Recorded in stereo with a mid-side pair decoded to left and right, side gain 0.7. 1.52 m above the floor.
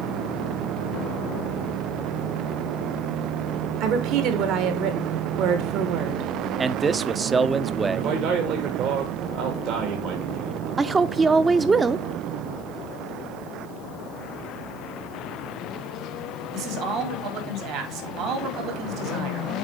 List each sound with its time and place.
3.8 s a woman speaking: 60° right, 1.9 m
6.6 s a man speaking: 25° right, 0.7 m
8.0 s a man speaking: 55° right, 1.9 m
10.8 s a woman speaking: 25° right, 0.8 m
16.5 s a man speaking: 60° right, 3.5 m